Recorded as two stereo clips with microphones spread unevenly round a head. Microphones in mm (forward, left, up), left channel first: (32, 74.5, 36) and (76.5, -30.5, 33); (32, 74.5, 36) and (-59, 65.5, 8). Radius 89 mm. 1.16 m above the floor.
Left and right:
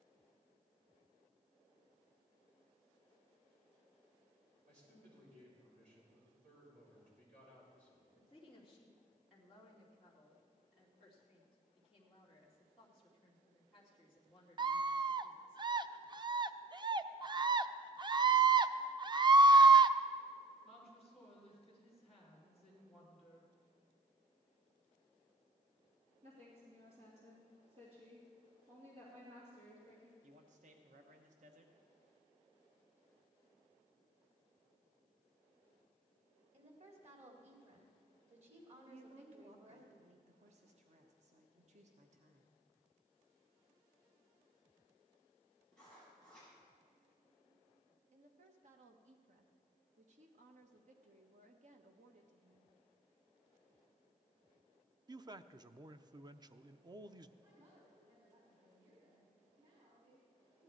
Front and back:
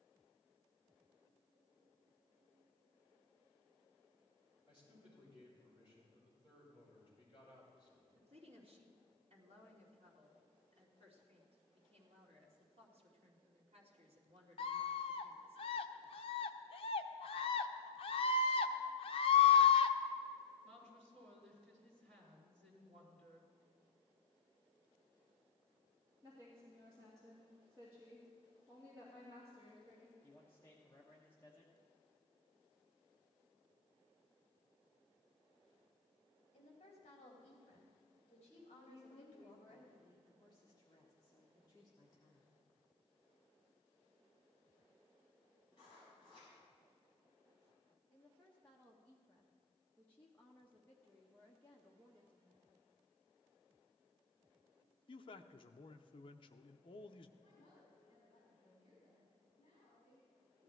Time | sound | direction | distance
4.7 | a man speaking | 95° right | 5.5 m
8.1 | a woman speaking | 155° right | 2.5 m
14.6 | a scream | 30° right | 0.7 m
20.6 | a woman speaking | 155° right | 3.5 m
26.2 | a woman speaking | 110° right | 2.5 m
30.2 | a man speaking | 75° right | 1.0 m
36.5 | a woman speaking | 45° right | 3.5 m
38.9 | a woman speaking | 65° right | 1.3 m
45.7 | writing | 90° right | 6 m
48.1 | a woman speaking | 80° right | 1.2 m
55.1 | a man speaking | 30° right | 0.6 m
57.4 | a woman speaking | 40° right | 4 m